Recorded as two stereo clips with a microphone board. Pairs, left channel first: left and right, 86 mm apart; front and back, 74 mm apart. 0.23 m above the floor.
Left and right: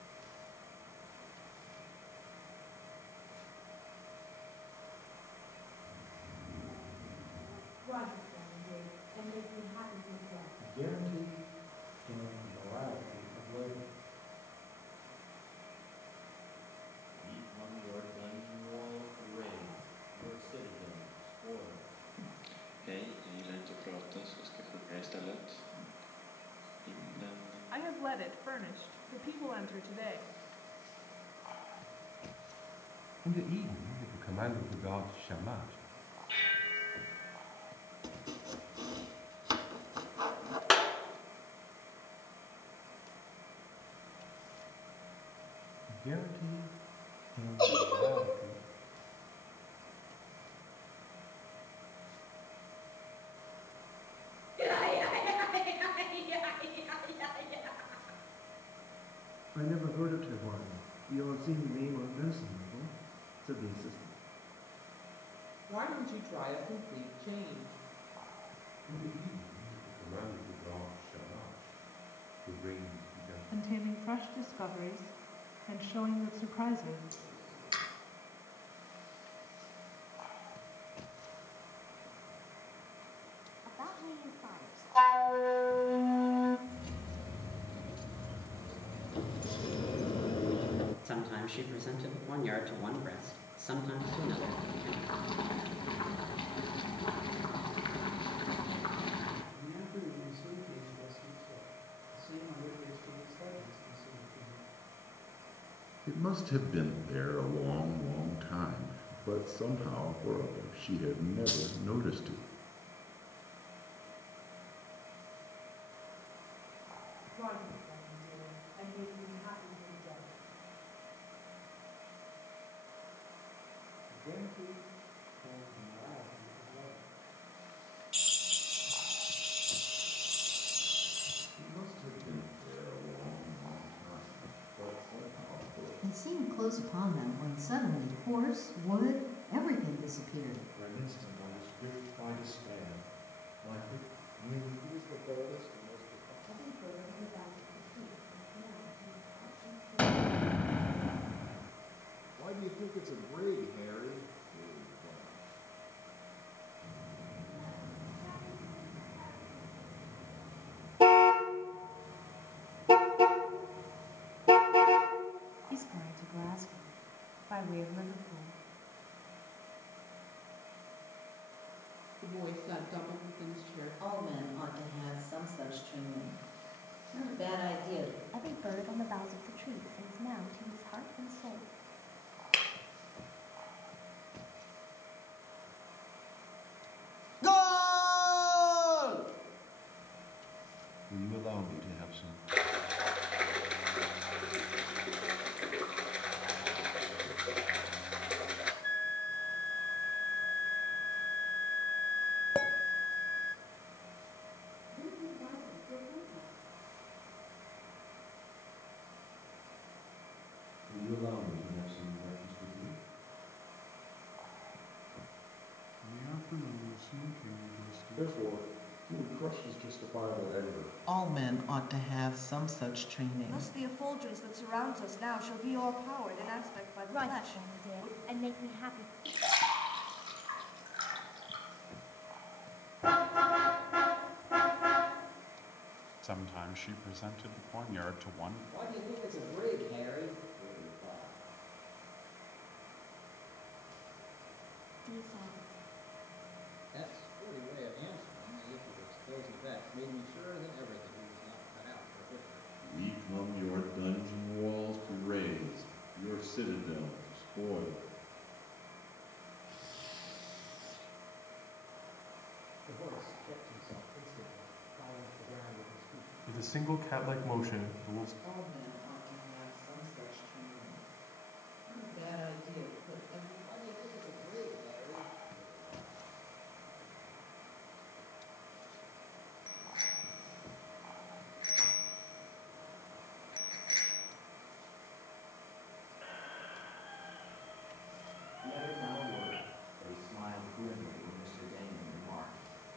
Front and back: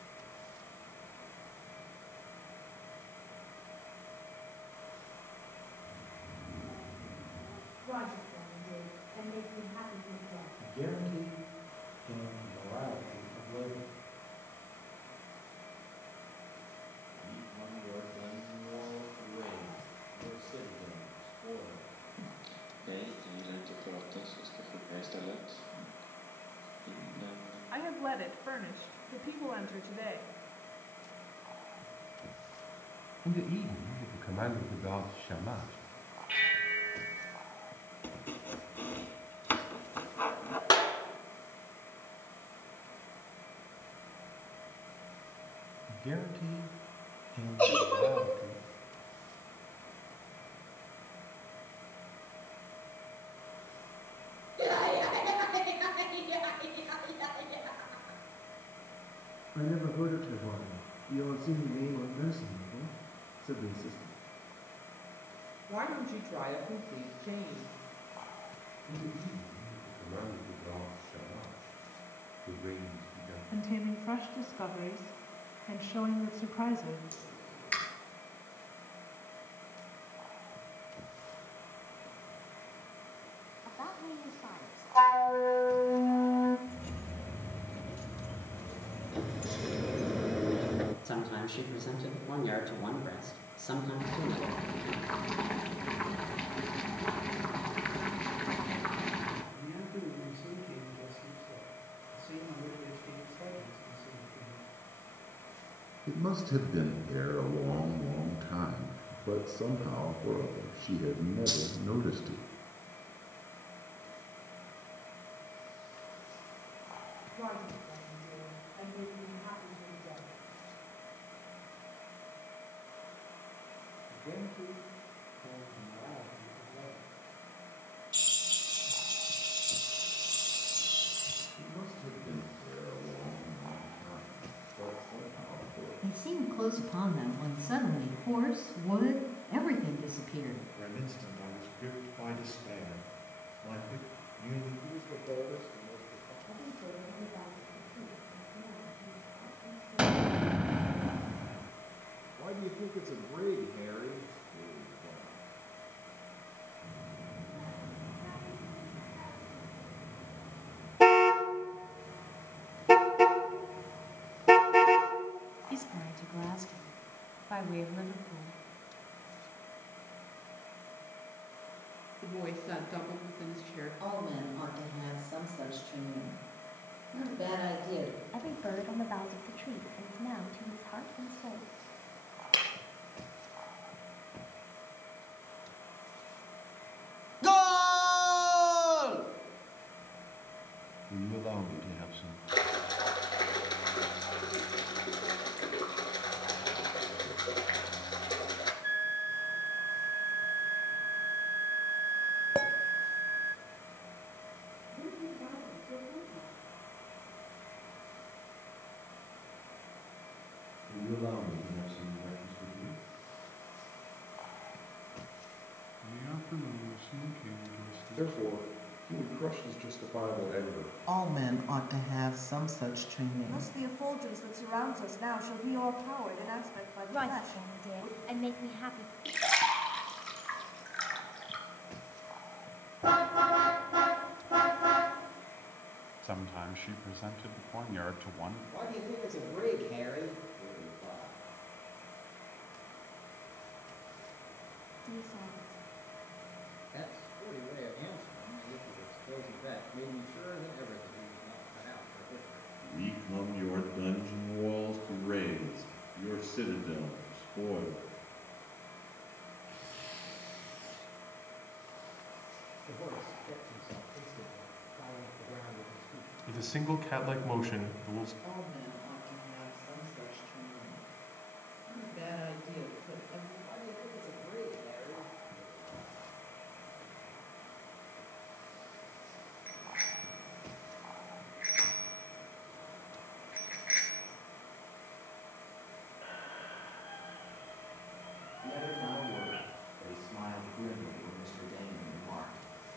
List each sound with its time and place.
5.8 s a bird: 85° right, 6 m
7.8 s a woman speaking: 115° right, 10 m
10.6 s a man speaking: 95° right, 6 m
17.1 s a man speaking: 155° right, 6 m
22.2 s singing: straight behind, 3 m
27.7 s a woman speaking: 140° right, 1.4 m
33.2 s a man speaking: 40° right, 1.3 m
36.3 s a bell: 105° right, 7.5 m
38.0 s chopping: 60° right, 0.9 m
40.7 s a clap: straight ahead, 2.5 m
45.9 s a man speaking: 115° left, 1.5 m
47.6 s a giggle: 65° left, 1.7 m
54.6 s laughter: 155° right, 4.5 m
59.5 s a man speaking: 15° right, 2 m
65.7 s a woman speaking: 130° right, 4 m
68.9 s a man speaking: 140° right, 4.5 m
73.5 s a woman speaking: 40° left, 1.7 m
77.1 s a pop: 70° right, 3.5 m
83.7 s a woman speaking: 45° right, 1.8 m
85.0 s a flute: 10° left, 1.0 m
86.7 s keys jangling: 60° left, 2.5 m
89.1 s a sliding door: 95° left, 0.7 m
91.0 s a man speaking: 15° right, 3.5 m
94.0 s boiling: 80° left, 1.7 m
99.5 s a man speaking: 120° right, 6 m
106.1 s a man speaking: 170° right, 2 m
111.5 s a dropped coin: 165° left, 1.2 m
117.3 s a woman speaking: 130° right, 9 m
124.1 s a man speaking: 55° right, 4.5 m
128.1 s a drill: 175° right, 1.7 m
131.6 s a man speaking: 75° right, 6.5 m
136.0 s a woman speaking: 115° right, 1.8 m
140.8 s a man speaking: 80° right, 5.5 m
144.8 s a man speaking: 70° right, 3 m
146.5 s a woman speaking: 125° right, 5.5 m
150.0 s an explosion: 135° left, 0.7 m
152.4 s a man speaking: 135° left, 1.7 m
156.8 s a child speaking: 105° right, 8.5 m
161.0 s a car horn: 95° right, 2 m
165.7 s a woman speaking: 70° right, 1.6 m
172.2 s a woman speaking: 90° right, 3.5 m
174.0 s a woman speaking: 160° right, 7.5 m
178.3 s a woman speaking: 55° right, 1.5 m
182.5 s breaking glass: 175° right, 3 m
187.4 s a shout: 95° left, 1.1 m
191.1 s a man speaking: 30° left, 1.2 m
192.5 s a splash: 15° right, 1.2 m
198.8 s a flute: 150° left, 0.8 m
202.6 s a clink: 40° left, 0.7 m
204.9 s a woman speaking: 135° right, 6.5 m
210.9 s a man speaking: 100° right, 7.5 m
216.0 s a man speaking: 115° left, 1.5 m
218.2 s a man speaking: 100° right, 4 m
221.1 s a woman speaking: 170° left, 1.7 m
223.5 s a woman speaking: straight behind, 1.8 m
227.1 s a woman speaking: 120° right, 1.0 m
229.2 s a splash: 80° right, 3 m
233.0 s a car horn: 160° right, 8.5 m
236.2 s a man speaking: straight behind, 0.9 m
238.7 s a man speaking: 90° right, 5.5 m
245.0 s a woman speaking: 40° right, 2.5 m
246.9 s a man speaking: 50° right, 3 m
252.8 s a man speaking: 45° left, 3.5 m
259.7 s tearing paper: 65° right, 4.5 m
262.9 s a man speaking: 60° right, 6.5 m
266.5 s a man speaking: 90° left, 1.8 m
268.4 s a woman speaking: 110° right, 5 m
273.6 s a man speaking: 60° right, 5.5 m
279.7 s a bicycle bell: 110° right, 2.5 m
286.2 s a squeak: 15° right, 4 m
288.6 s a man speaking: 95° right, 8 m